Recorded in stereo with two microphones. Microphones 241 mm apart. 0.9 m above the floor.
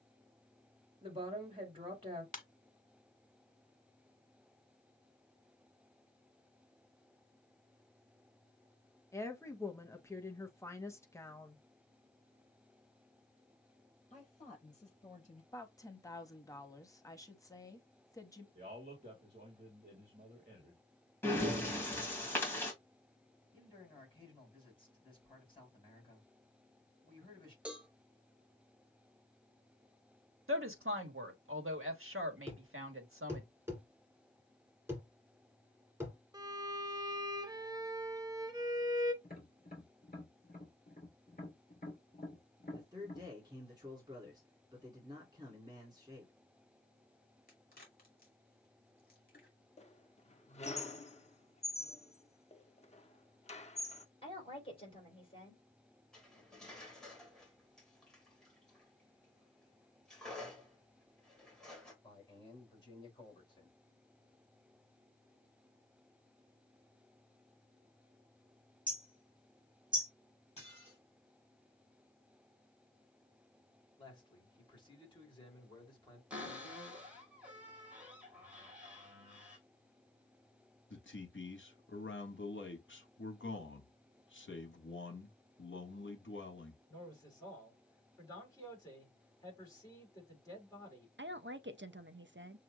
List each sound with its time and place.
1.0 s a woman speaking: 20° right (ahead or behind), 1.9 m
2.3 s a ringtone: 35° left (ahead or behind), 1.2 m
9.1 s a woman speaking: 10° left (ahead or behind), 0.9 m
14.1 s a woman speaking: 30° left (ahead or behind), 5 m
15.5 s a woman speaking: 15° left (ahead or behind), 0.9 m
18.6 s a man speaking: 30° right (ahead or behind), 1.7 m
21.2 s breathing: 10° left (ahead or behind), 2.0 m
23.5 s a man speaking: 20° left (ahead or behind), 5 m
27.6 s a cowbell: 5° right (ahead or behind), 0.9 m
30.5 s a woman speaking: 60° right (ahead or behind), 1.3 m
32.5 s a thud: 10° right (ahead or behind), 2 m
36.3 s a violin: 15° right (ahead or behind), 0.7 m
39.2 s tapping: 35° left (ahead or behind), 3 m
42.7 s a man speaking: 15° right (ahead or behind), 2.5 m
47.5 s a crack: 40° left (ahead or behind), 2.5 m
49.8 s a squeak: 30° left (ahead or behind), 0.6 m
54.2 s a woman speaking: 25° left (ahead or behind), 3 m
56.1 s cutlery clinking: centre (ahead or behind), 2.5 m
62.0 s a man speaking: 20° left (ahead or behind), 4 m
68.9 s hammering: 20° right (ahead or behind), 2 m
70.6 s dishes clattering: 25° left (ahead or behind), 4.5 m
74.0 s a man speaking: 20° left (ahead or behind), 3 m
76.3 s a cupboard door: 5° right (ahead or behind), 2 m
80.9 s a man speaking: 50° left (ahead or behind), 1.4 m
86.9 s a man speaking: 15° left (ahead or behind), 3.5 m
91.2 s a woman speaking: 50° right (ahead or behind), 0.6 m